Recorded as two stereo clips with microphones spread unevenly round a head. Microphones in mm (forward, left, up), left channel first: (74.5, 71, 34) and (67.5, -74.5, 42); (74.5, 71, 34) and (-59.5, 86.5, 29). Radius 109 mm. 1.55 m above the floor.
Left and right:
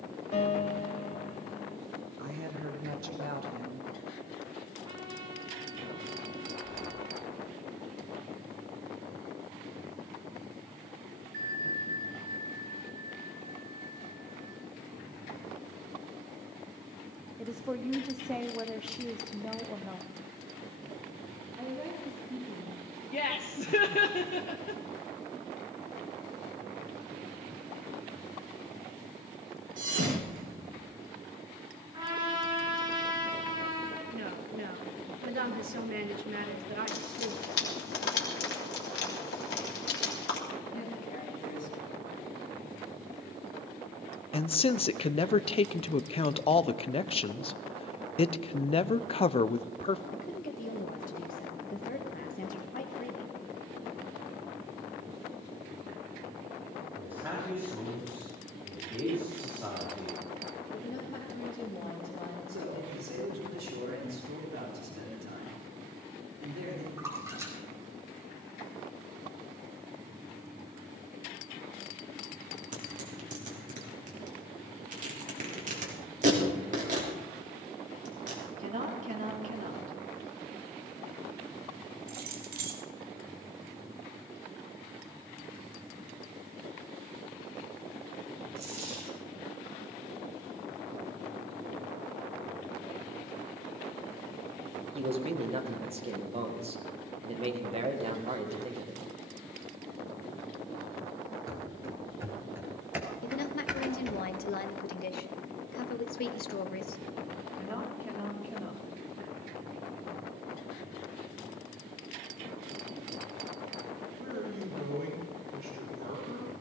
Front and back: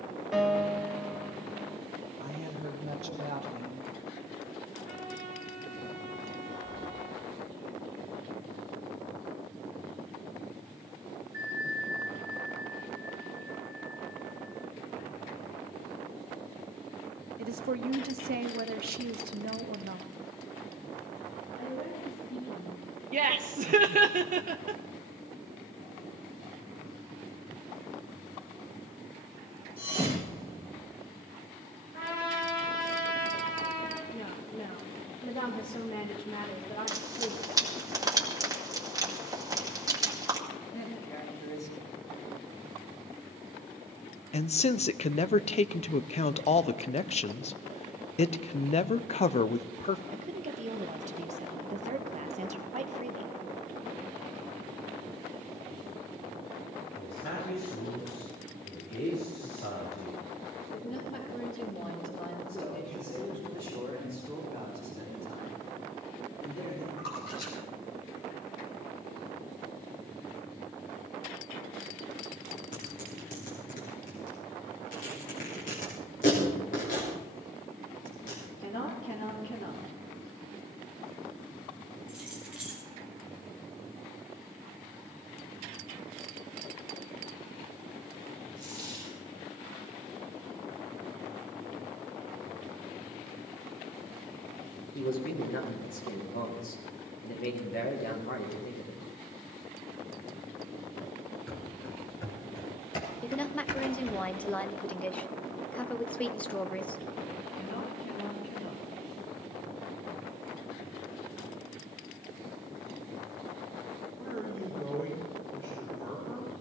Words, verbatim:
I hadn't heard much about him. It is for you to say whether she is to know or not. Are you ready to speak? Yes! No, no. Madame has so managed matters that I have pleased. And since it can never take into account all the connections, it can never cover with perfect. I couldn't get the Illinois to do so. The third class answered quite freely. Satis roots in gay society. If enough factor into your mind to line the two. So he was able to mature and stroll out to spend the time. Very. Cannot, cannot, cannot. He was really nothing but skin and bones, and it made him very downhearted to think of it. If enough macaroons in wine to line the pudding dish, cover with sweetened strawberries. Cannot, cannot, cannot. Where are you going, Mister Parker?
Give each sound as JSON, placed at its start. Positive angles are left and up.
{"t": 0.3, "sound": "a piano", "azimuth_deg": 85, "distance_m": 0.8}
{"t": 2.2, "sound": "a woman speaking", "azimuth_deg": -130, "distance_m": 0.7}
{"t": 4.8, "sound": "a trumpet", "azimuth_deg": -40, "distance_m": 5.5}
{"t": 6.6, "sound": "a bird", "azimuth_deg": -60, "distance_m": 9.5}
{"t": 11.3, "sound": "a bell", "azimuth_deg": -110, "distance_m": 1.5}
{"t": 17.4, "sound": "a woman speaking", "azimuth_deg": 180, "distance_m": 0.6}
{"t": 21.6, "sound": "a woman speaking", "azimuth_deg": -25, "distance_m": 3.0}
{"t": 23.1, "sound": "laughter", "azimuth_deg": 145, "distance_m": 0.5}
{"t": 29.8, "sound": "a thud", "azimuth_deg": -75, "distance_m": 4.5}
{"t": 31.9, "sound": "a trumpet", "azimuth_deg": -35, "distance_m": 3.5}
{"t": 34.1, "sound": "a woman speaking", "azimuth_deg": -75, "distance_m": 1.5}
{"t": 36.9, "sound": "frying", "azimuth_deg": 110, "distance_m": 2.5}
{"t": 40.7, "sound": "a man speaking", "azimuth_deg": 60, "distance_m": 2.5}
{"t": 44.3, "sound": "a man speaking", "azimuth_deg": 35, "distance_m": 0.6}
{"t": 50.1, "sound": "a woman speaking", "azimuth_deg": 145, "distance_m": 1.2}
{"t": 56.9, "sound": "a man speaking", "azimuth_deg": -20, "distance_m": 4.5}
{"t": 60.7, "sound": "a woman speaking", "azimuth_deg": 30, "distance_m": 3.0}
{"t": 62.5, "sound": "a man speaking", "azimuth_deg": -80, "distance_m": 4.0}
{"t": 67.0, "sound": "a splash", "azimuth_deg": -25, "distance_m": 4.0}
{"t": 72.7, "sound": "tearing paper", "azimuth_deg": -60, "distance_m": 3.0}
{"t": 78.6, "sound": "a woman speaking", "azimuth_deg": -60, "distance_m": 3.0}
{"t": 82.1, "sound": "keys jangling", "azimuth_deg": -100, "distance_m": 1.0}
{"t": 88.6, "sound": "a dropped coin", "azimuth_deg": -85, "distance_m": 6.0}
{"t": 95.0, "sound": "a man speaking", "azimuth_deg": -45, "distance_m": 2.0}
{"t": 101.5, "sound": "running footsteps", "azimuth_deg": -80, "distance_m": 1.6}
{"t": 103.2, "sound": "a woman speaking", "azimuth_deg": 75, "distance_m": 0.9}
{"t": 107.5, "sound": "a woman speaking", "azimuth_deg": -15, "distance_m": 5.0}
{"t": 114.2, "sound": "a man speaking", "azimuth_deg": -85, "distance_m": 5.0}